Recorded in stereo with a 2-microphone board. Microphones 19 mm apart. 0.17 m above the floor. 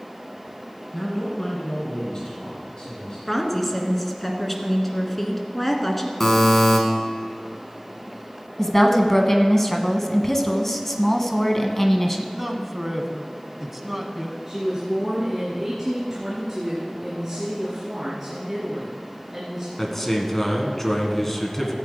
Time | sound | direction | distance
0.9 | a man speaking | 15° left (ahead or behind) | 1.6 m
3.3 | a woman speaking | 10° left (ahead or behind) | 1.7 m
6.2 | a buzzer | 20° left (ahead or behind) | 1.9 m
8.6 | a woman speaking | 20° left (ahead or behind) | 1.1 m
12.3 | a man speaking | 10° right (ahead or behind) | 1.1 m
14.5 | a woman speaking | 15° right (ahead or behind) | 2.5 m
19.8 | a man speaking | 20° left (ahead or behind) | 1.7 m